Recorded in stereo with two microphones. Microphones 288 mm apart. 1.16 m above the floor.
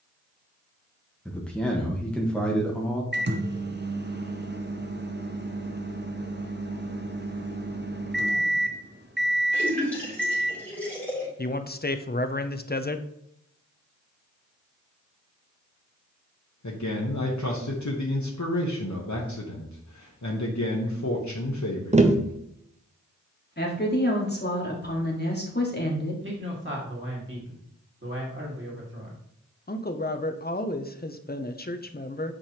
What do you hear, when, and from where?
1.2 s a man speaking: 5° left (ahead or behind), 1.3 m
3.1 s a microwave: 35° right (ahead or behind), 0.8 m
9.5 s a splash: 5° left (ahead or behind), 3 m
11.4 s a man speaking: 30° left (ahead or behind), 0.5 m
16.6 s a man speaking: 65° left (ahead or behind), 1.1 m
21.9 s tapping: 25° right (ahead or behind), 0.7 m
23.6 s a woman speaking: 35° left (ahead or behind), 1.9 m
26.2 s a man speaking: 40° right (ahead or behind), 2 m
29.7 s a woman speaking: 30° left (ahead or behind), 0.6 m